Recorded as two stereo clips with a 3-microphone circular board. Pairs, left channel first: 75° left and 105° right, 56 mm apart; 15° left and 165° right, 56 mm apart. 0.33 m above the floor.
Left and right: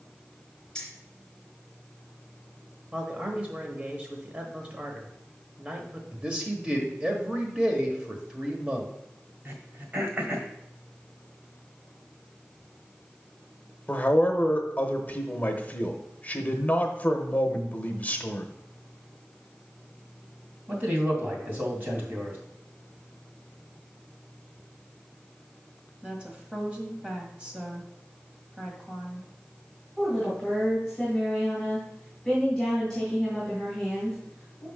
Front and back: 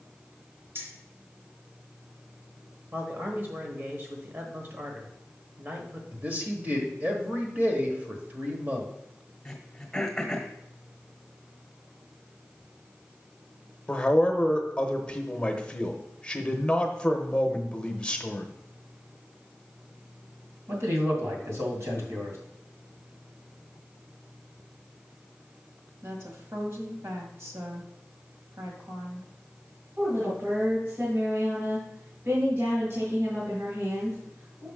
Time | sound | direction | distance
0.8 | keys jangling | 155° left | 3 m
2.9 | a man speaking | 155° right | 1.1 m
6.1 | a man speaking | 160° right | 1.3 m
9.4 | throat clearing | 70° right | 1.4 m
13.9 | a man speaking | 65° left | 0.9 m
20.7 | a man speaking | 150° right | 2.5 m
26.0 | a woman speaking | 170° right | 1.7 m
30.0 | a woman speaking | 155° left | 2.5 m